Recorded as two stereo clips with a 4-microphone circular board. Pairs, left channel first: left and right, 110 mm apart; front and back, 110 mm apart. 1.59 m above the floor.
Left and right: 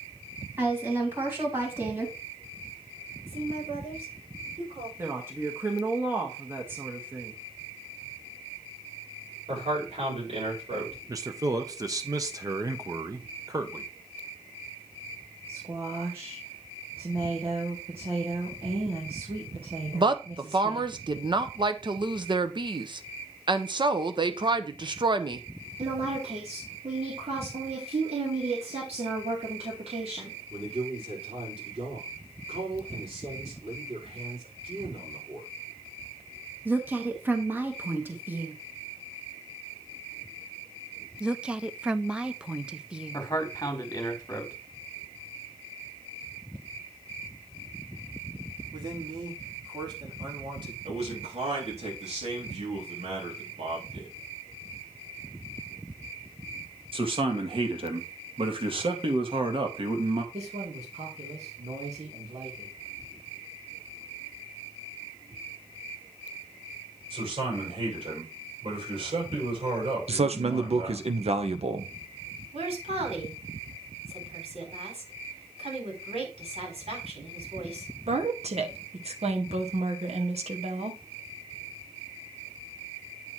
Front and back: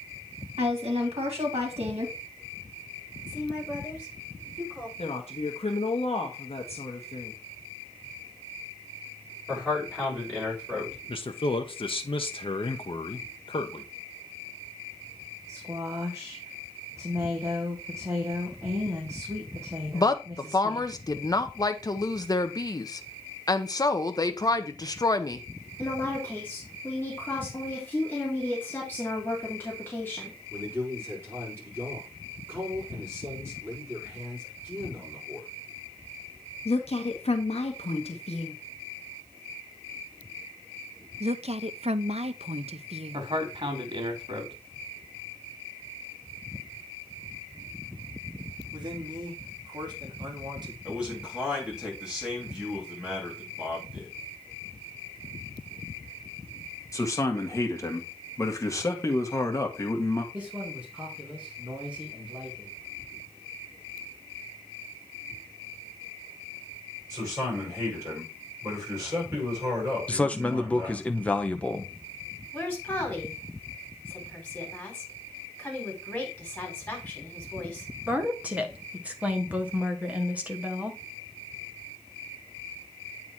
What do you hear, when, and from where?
0.6 s a woman speaking: 155° right, 2.5 m
3.3 s a woman speaking: 105° right, 6 m
5.0 s a woman speaking: 20° right, 1.1 m
9.5 s a man speaking: 100° right, 6 m
11.1 s a man speaking: 35° right, 0.9 m
15.5 s a woman speaking: 115° right, 2 m
19.9 s a woman speaking: 50° right, 0.8 m
25.8 s a woman speaking: 70° right, 2.5 m
30.5 s a man speaking: 110° right, 4.5 m
36.6 s a woman speaking: 20° right, 1.0 m
41.2 s a woman speaking: 170° right, 0.6 m
43.1 s a man speaking: 150° left, 1.9 m
48.7 s a man speaking: 135° right, 2.5 m
50.9 s a man speaking: 100° right, 3.5 m
56.9 s a man speaking: 60° right, 1.6 m
60.3 s a man speaking: 100° right, 2 m
67.1 s a man speaking: 115° right, 5 m
70.1 s a man speaking: 80° right, 1.0 m
72.5 s a woman speaking: 80° right, 4 m
78.1 s a woman speaking: 105° right, 1.2 m